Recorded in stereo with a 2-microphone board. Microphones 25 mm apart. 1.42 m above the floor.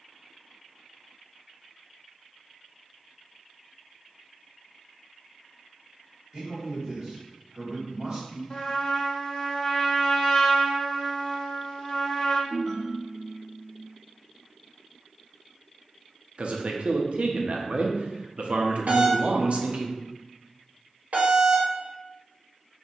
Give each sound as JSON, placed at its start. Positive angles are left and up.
{"t": 6.3, "sound": "a man speaking", "side_deg": -25, "distance_m": 1.8}
{"t": 8.5, "sound": "a trumpet", "side_deg": 30, "distance_m": 0.6}
{"t": 12.5, "sound": "a ringtone", "side_deg": 0, "distance_m": 1.2}
{"t": 16.4, "sound": "a man speaking", "side_deg": -55, "distance_m": 0.6}
{"t": 18.9, "sound": "a doorbell", "side_deg": -70, "distance_m": 0.9}